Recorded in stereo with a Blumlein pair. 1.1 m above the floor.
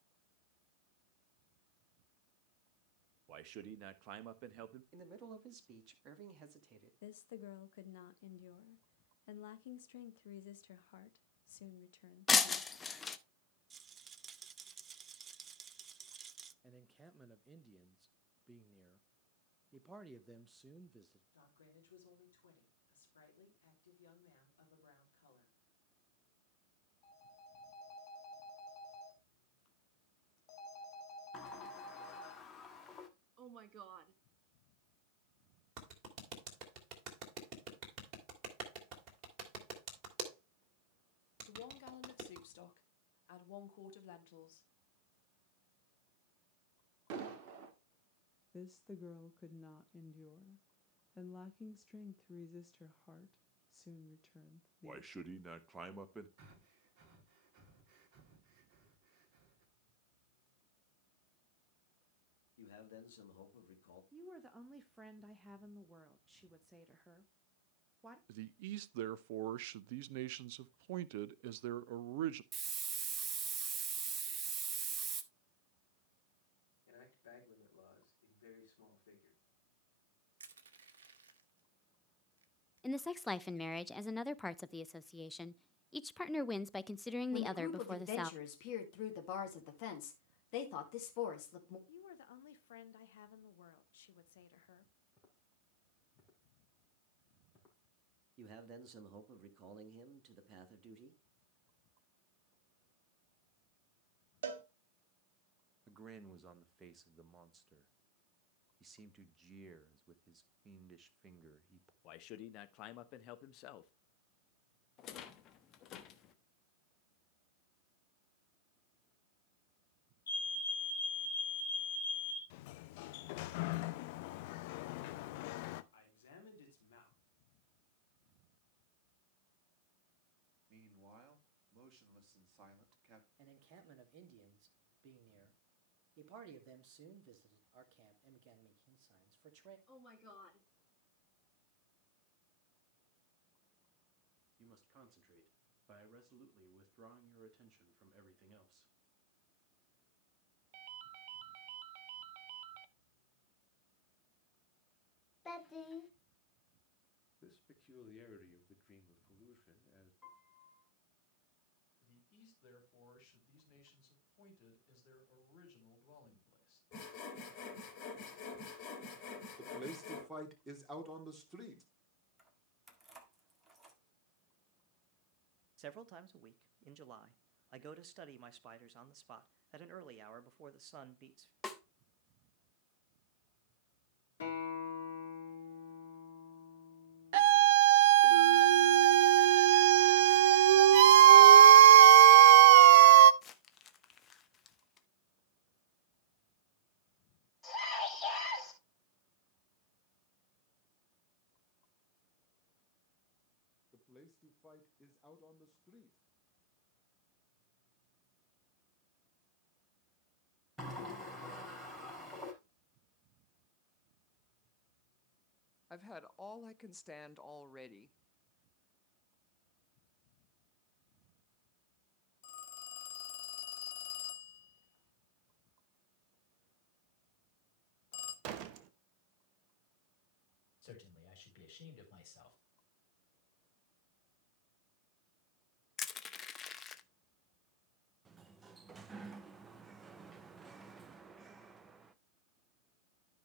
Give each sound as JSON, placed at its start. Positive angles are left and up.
{"t": 3.3, "sound": "a man speaking", "azimuth_deg": -40, "distance_m": 1.1}
{"t": 4.9, "sound": "a man speaking", "azimuth_deg": -30, "distance_m": 1.8}
{"t": 7.0, "sound": "a woman speaking", "azimuth_deg": 55, "distance_m": 0.8}
{"t": 12.3, "sound": "breaking glass", "azimuth_deg": 15, "distance_m": 0.7}
{"t": 13.7, "sound": "a rattle", "azimuth_deg": -20, "distance_m": 0.5}
{"t": 16.6, "sound": "a man speaking", "azimuth_deg": -10, "distance_m": 0.7}
{"t": 21.3, "sound": "a woman speaking", "azimuth_deg": 70, "distance_m": 3.0}
{"t": 27.0, "sound": "a phone ringing", "azimuth_deg": 40, "distance_m": 1.9}
{"t": 31.3, "sound": "a sliding door", "azimuth_deg": 25, "distance_m": 1.3}
{"t": 33.4, "sound": "a woman speaking", "azimuth_deg": -35, "distance_m": 1.1}
{"t": 35.8, "sound": "a clap", "azimuth_deg": -35, "distance_m": 2.5}
{"t": 41.4, "sound": "a woman speaking", "azimuth_deg": 55, "distance_m": 1.3}
{"t": 47.1, "sound": "an explosion", "azimuth_deg": -45, "distance_m": 1.6}
{"t": 48.5, "sound": "a woman speaking", "azimuth_deg": 10, "distance_m": 0.7}
{"t": 54.8, "sound": "a man speaking", "azimuth_deg": -10, "distance_m": 1.1}
{"t": 56.4, "sound": "breathing", "azimuth_deg": -40, "distance_m": 2.0}
{"t": 62.6, "sound": "a man speaking", "azimuth_deg": 60, "distance_m": 1.8}
{"t": 64.1, "sound": "a woman speaking", "azimuth_deg": -5, "distance_m": 0.9}
{"t": 68.3, "sound": "a man speaking", "azimuth_deg": -50, "distance_m": 0.6}
{"t": 72.5, "sound": "a hiss", "azimuth_deg": -25, "distance_m": 1.0}
{"t": 76.9, "sound": "a man speaking", "azimuth_deg": 65, "distance_m": 3.0}
{"t": 80.4, "sound": "crushing", "azimuth_deg": -70, "distance_m": 1.0}
{"t": 82.8, "sound": "a woman speaking", "azimuth_deg": 10, "distance_m": 0.5}
{"t": 87.3, "sound": "a woman speaking", "azimuth_deg": 45, "distance_m": 2.0}
{"t": 91.9, "sound": "a woman speaking", "azimuth_deg": 60, "distance_m": 0.9}
{"t": 95.2, "sound": "footsteps", "azimuth_deg": 25, "distance_m": 3.5}
{"t": 98.4, "sound": "a man speaking", "azimuth_deg": -30, "distance_m": 1.5}
{"t": 104.4, "sound": "a cowbell", "azimuth_deg": -60, "distance_m": 1.1}
{"t": 105.9, "sound": "a man speaking", "azimuth_deg": -15, "distance_m": 1.2}
{"t": 112.0, "sound": "a man speaking", "azimuth_deg": 40, "distance_m": 0.9}
{"t": 115.0, "sound": "a rattle", "azimuth_deg": 35, "distance_m": 1.1}
{"t": 120.3, "sound": "a fire alarm", "azimuth_deg": 70, "distance_m": 3.5}
{"t": 122.5, "sound": "a sliding door", "azimuth_deg": 50, "distance_m": 0.5}
{"t": 125.9, "sound": "a man speaking", "azimuth_deg": 65, "distance_m": 2.5}
{"t": 130.7, "sound": "a man speaking", "azimuth_deg": -30, "distance_m": 2.5}
{"t": 133.4, "sound": "a man speaking", "azimuth_deg": -40, "distance_m": 2.0}
{"t": 139.9, "sound": "a woman speaking", "azimuth_deg": 20, "distance_m": 2.5}
{"t": 144.6, "sound": "a man speaking", "azimuth_deg": -30, "distance_m": 1.6}
{"t": 150.7, "sound": "a ringtone", "azimuth_deg": -50, "distance_m": 0.6}
{"t": 155.4, "sound": "a child speaking", "azimuth_deg": 20, "distance_m": 1.4}
{"t": 157.4, "sound": "a man speaking", "azimuth_deg": 20, "distance_m": 2.0}
{"t": 160.2, "sound": "a piano", "azimuth_deg": 0, "distance_m": 3.0}
{"t": 162.0, "sound": "a man speaking", "azimuth_deg": 45, "distance_m": 4.0}
{"t": 166.9, "sound": "sawing", "azimuth_deg": 40, "distance_m": 4.0}
{"t": 169.6, "sound": "a man speaking", "azimuth_deg": -5, "distance_m": 2.5}
{"t": 172.4, "sound": "keys jangling", "azimuth_deg": -10, "distance_m": 1.8}
{"t": 175.8, "sound": "a man speaking", "azimuth_deg": -35, "distance_m": 1.1}
{"t": 181.6, "sound": "a snare drum", "azimuth_deg": 15, "distance_m": 1.2}
{"t": 184.4, "sound": "a guitar", "azimuth_deg": 65, "distance_m": 3.5}
{"t": 187.3, "sound": "a scream", "azimuth_deg": -55, "distance_m": 0.6}
{"t": 193.4, "sound": "crumpling", "azimuth_deg": 25, "distance_m": 0.9}
{"t": 197.6, "sound": "a scream", "azimuth_deg": 5, "distance_m": 4.0}
{"t": 203.9, "sound": "a man speaking", "azimuth_deg": 10, "distance_m": 1.2}
{"t": 210.8, "sound": "a sliding door", "azimuth_deg": 0, "distance_m": 4.0}
{"t": 215.9, "sound": "a woman speaking", "azimuth_deg": 10, "distance_m": 0.7}
{"t": 222.4, "sound": "a phone ringing", "azimuth_deg": 55, "distance_m": 1.1}
{"t": 228.4, "sound": "a door slam", "azimuth_deg": -40, "distance_m": 1.0}
{"t": 230.8, "sound": "a man speaking", "azimuth_deg": 50, "distance_m": 3.5}
{"t": 236.0, "sound": "crushing", "azimuth_deg": 20, "distance_m": 0.7}
{"t": 238.2, "sound": "a sliding door", "azimuth_deg": -15, "distance_m": 0.7}